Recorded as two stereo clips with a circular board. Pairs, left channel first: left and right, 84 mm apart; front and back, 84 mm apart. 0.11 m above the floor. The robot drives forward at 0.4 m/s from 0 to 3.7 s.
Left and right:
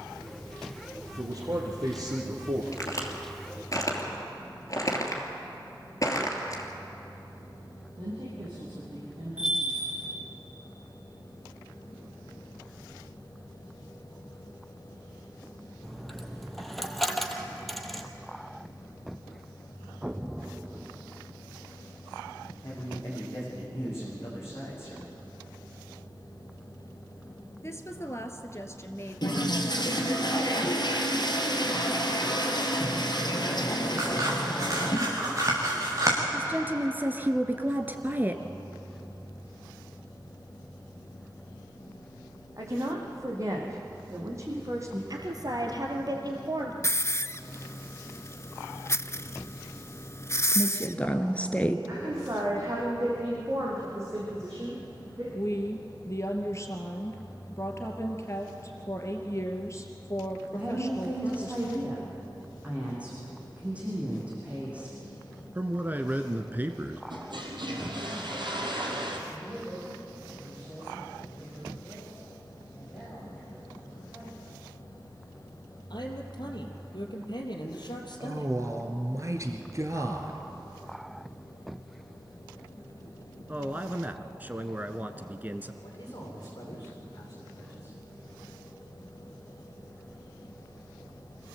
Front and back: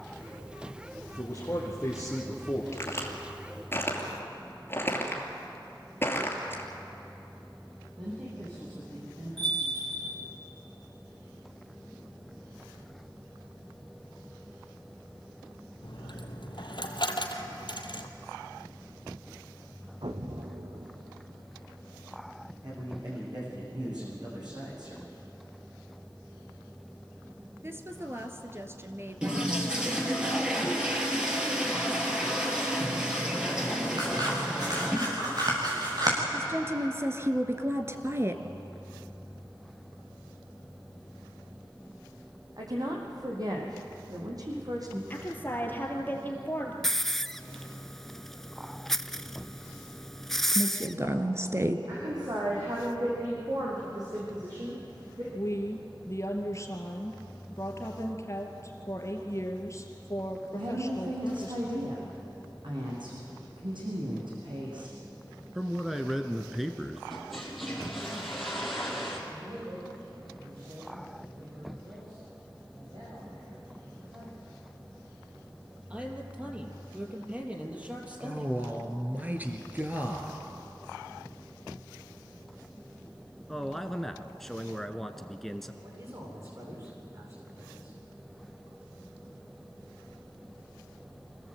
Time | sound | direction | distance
1.1 | a man speaking | 55° right | 3 m
2.7 | a crack | 50° left | 3 m
8.0 | a woman speaking | 130° right | 7 m
9.4 | a bell | 165° right | 9 m
15.8 | a dropped coin | straight ahead | 1.6 m
20.0 | an explosion | 170° right | 1.6 m
22.6 | a man speaking | 150° left | 8 m
27.6 | a woman speaking | 135° left | 1.7 m
29.2 | a toilet flushing | 105° left | 3 m
34.0 | scissors | 140° right | 7 m
36.3 | a woman speaking | 145° right | 1.5 m
42.6 | a woman speaking | 140° right | 4.5 m
45.1 | a woman speaking | 65° right | 2.5 m
46.8 | a hiss | 85° left | 0.5 m
50.5 | a woman speaking | 155° left | 1.3 m
51.9 | a woman speaking | 145° right | 5.5 m
55.3 | a woman speaking | 45° left | 2.5 m
60.5 | a woman speaking | 165° right | 5.5 m
65.5 | a man speaking | 95° right | 1.1 m
67.1 | a toilet flushing | 90° right | 3.5 m
69.3 | a man speaking | 175° right | 9 m
75.9 | a man speaking | 110° left | 3.5 m
78.2 | a man speaking | 120° right | 2.0 m
83.5 | a man speaking | 80° right | 1.1 m
85.8 | a man speaking | 135° left | 9 m